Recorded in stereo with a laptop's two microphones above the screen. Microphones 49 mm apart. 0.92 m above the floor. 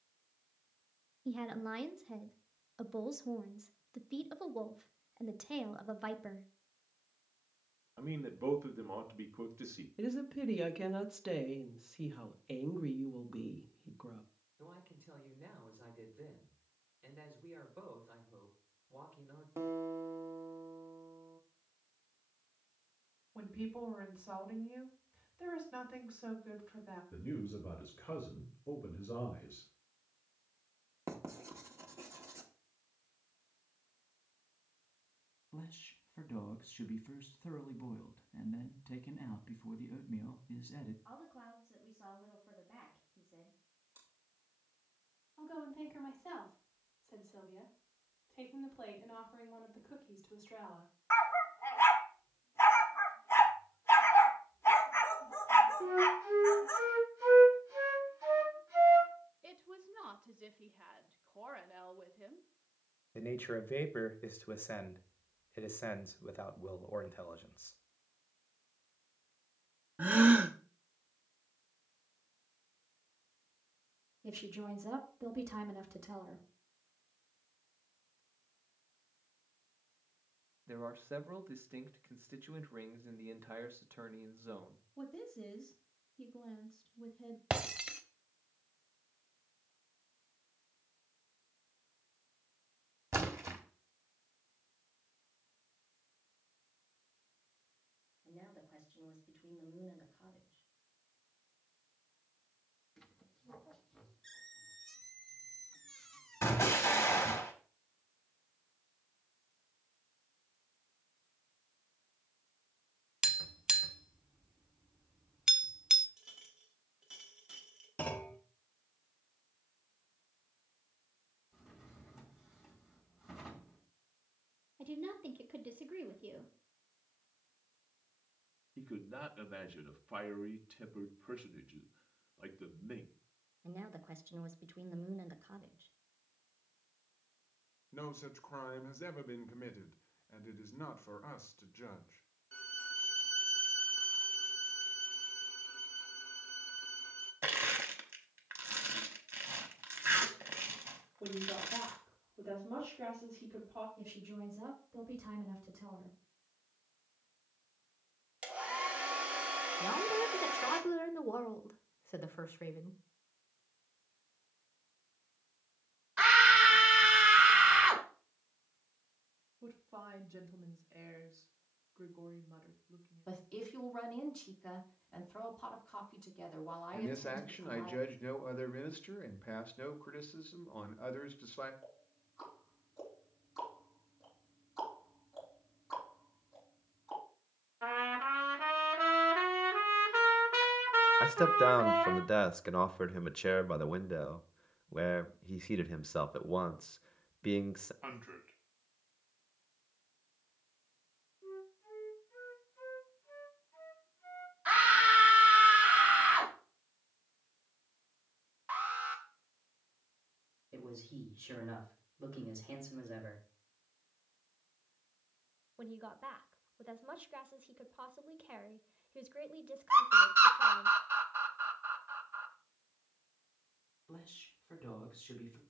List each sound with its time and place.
1.2 s a woman speaking: 10° right (ahead or behind), 0.6 m
8.0 s a man speaking: 65° right (ahead or behind), 1.1 m
10.0 s a woman speaking: 10° right (ahead or behind), 0.8 m
14.6 s a man speaking: 40° right (ahead or behind), 3 m
19.6 s a guitar: 55° right (ahead or behind), 0.7 m
23.4 s a woman speaking: 20° right (ahead or behind), 2.5 m
27.1 s a man speaking: 55° left (ahead or behind), 1.9 m
31.1 s writing: 70° right (ahead or behind), 1.1 m
35.5 s a man speaking: 40° left (ahead or behind), 0.9 m
41.0 s a woman speaking: 5° right (ahead or behind), 1.6 m
44.0 s chewing: 45° right (ahead or behind), 3.5 m
45.4 s a woman speaking: 15° left (ahead or behind), 6 m
51.1 s a dog barking: 55° left (ahead or behind), 0.7 m
55.8 s a flute: 75° right (ahead or behind), 3 m
59.4 s a woman speaking: 20° right (ahead or behind), 0.9 m
63.1 s a man speaking: 45° left (ahead or behind), 0.6 m
70.0 s a gasp: 35° right (ahead or behind), 0.7 m
74.2 s a woman speaking: 70° right (ahead or behind), 1.8 m
80.7 s a man speaking: 50° right (ahead or behind), 0.8 m
85.0 s a woman speaking: 15° left (ahead or behind), 1.1 m
87.5 s breaking glass: 20° right (ahead or behind), 0.7 m
93.1 s a splash: 65° right (ahead or behind), 1.3 m
98.2 s a woman speaking: 10° right (ahead or behind), 3.5 m
103.0 s a squeak: 10° left (ahead or behind), 0.6 m
106.4 s an explosion: 60° left (ahead or behind), 1.3 m
113.2 s tapping: 15° right (ahead or behind), 0.9 m
116.2 s a clink: 10° right (ahead or behind), 1.2 m
118.0 s a clunk: 30° left (ahead or behind), 0.7 m
121.5 s a drawer: 10° right (ahead or behind), 2 m
124.8 s a woman speaking: 40° right (ahead or behind), 2.5 m
128.8 s a man speaking: 25° right (ahead or behind), 1.0 m
133.6 s a woman speaking: 55° right (ahead or behind), 1.0 m
137.9 s a man speaking: 60° left (ahead or behind), 0.8 m
142.5 s a violin: 30° left (ahead or behind), 0.7 m
147.4 s crushing: 55° right (ahead or behind), 1.1 m
151.2 s a woman speaking: 75° right (ahead or behind), 4.5 m
154.0 s a woman speaking: 70° right (ahead or behind), 4.5 m
158.4 s a hair dryer: 25° right (ahead or behind), 1.2 m
159.8 s a woman speaking: 50° left (ahead or behind), 0.7 m
166.2 s a scream: 35° right (ahead or behind), 0.9 m
169.6 s a woman speaking: 75° right (ahead or behind), 1.6 m
173.3 s a woman speaking: 15° left (ahead or behind), 1.8 m
176.9 s a man speaking: 30° left (ahead or behind), 0.9 m
181.8 s ticking: 5° right (ahead or behind), 4 m
187.8 s a trumpet: 65° right (ahead or behind), 2 m
191.2 s a man speaking: 15° left (ahead or behind), 0.5 m
198.0 s a man speaking: 30° right (ahead or behind), 1.2 m
201.4 s a flute: 50° left (ahead or behind), 0.5 m
204.7 s a scream: 30° right (ahead or behind), 2 m
208.7 s an alarm: 35° right (ahead or behind), 1.0 m
210.7 s a man speaking: 70° right (ahead or behind), 3 m
215.8 s a woman speaking: 30° right (ahead or behind), 0.8 m
219.9 s a scream: 50° right (ahead or behind), 1.2 m
224.1 s a man speaking: 25° left (ahead or behind), 3.5 m